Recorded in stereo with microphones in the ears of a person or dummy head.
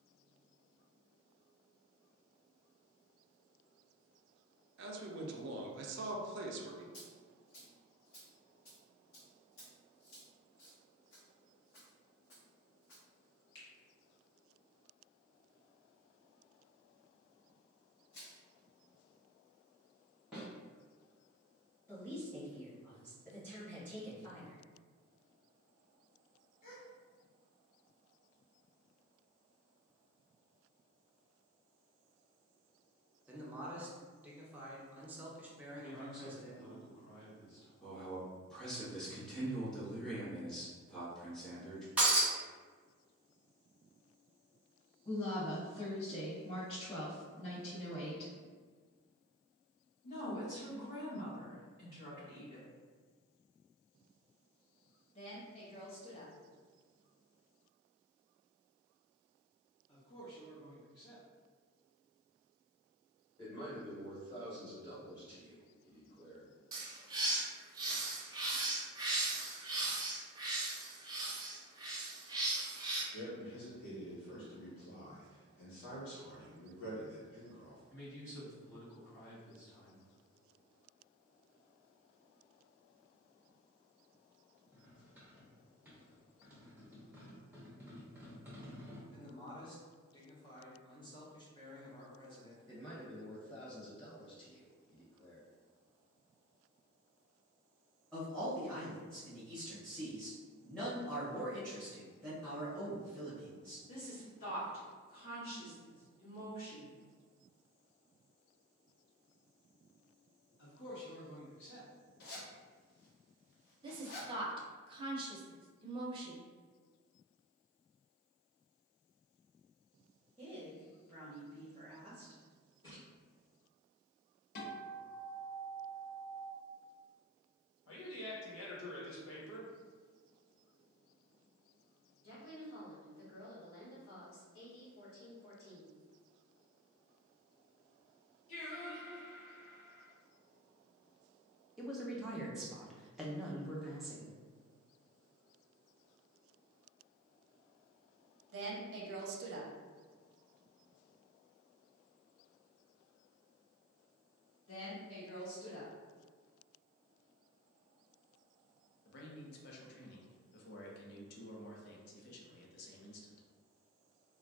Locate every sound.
4.8 s a man speaking: 60° right (ahead or behind), 0.6 m
6.9 s a dropped coin: 60° left (ahead or behind), 1.2 m
13.6 s a finger snap: 25° left (ahead or behind), 1.4 m
18.1 s crushing: 70° left (ahead or behind), 1.4 m
20.3 s a snare drum: centre (ahead or behind), 1.3 m
21.9 s a woman speaking: 10° left (ahead or behind), 1.4 m
26.6 s a gasp: 55° left (ahead or behind), 0.9 m
33.3 s a man speaking: 5° right (ahead or behind), 0.6 m
35.8 s a man speaking: 30° left (ahead or behind), 1.4 m
37.8 s a man speaking: 10° left (ahead or behind), 1.1 m
42.0 s breaking glass: 10° right (ahead or behind), 1.0 m
45.0 s a woman speaking: 35° left (ahead or behind), 1.3 m
50.0 s a woman speaking: 40° left (ahead or behind), 1.7 m
55.1 s a woman speaking: 35° left (ahead or behind), 0.8 m
59.9 s a man speaking: 25° left (ahead or behind), 0.7 m
63.4 s a man speaking: 25° left (ahead or behind), 1.8 m
66.7 s a bird: 25° right (ahead or behind), 0.7 m
73.1 s a man speaking: 80° left, 1.0 m
77.9 s a man speaking: 10° left (ahead or behind), 1.7 m
84.7 s cutlery clinking: 10° right (ahead or behind), 0.7 m
89.1 s a man speaking: 25° left (ahead or behind), 0.7 m
92.7 s a man speaking: 30° left (ahead or behind), 1.3 m
98.1 s a man speaking: 5° left (ahead or behind), 1.1 m
103.9 s a woman speaking: 50° left (ahead or behind), 1.8 m
110.6 s a man speaking: 65° left (ahead or behind), 1.1 m
112.2 s a zipper: 60° left (ahead or behind), 0.8 m
113.8 s a woman speaking: 30° right (ahead or behind), 0.7 m
120.4 s a woman speaking: 5° right (ahead or behind), 0.8 m
122.8 s a splash: 30° left (ahead or behind), 1.5 m
124.5 s a guitar: 60° left (ahead or behind), 0.8 m
127.9 s a man speaking: 85° left, 1.2 m
132.2 s a woman speaking: 60° left (ahead or behind), 1.9 m
138.5 s singing: 50° left (ahead or behind), 1.1 m
141.8 s a man speaking: centre (ahead or behind), 0.6 m
148.5 s a woman speaking: 70° right (ahead or behind), 0.7 m
154.7 s a woman speaking: 65° left (ahead or behind), 1.3 m
159.1 s a man speaking: 65° left (ahead or behind), 0.7 m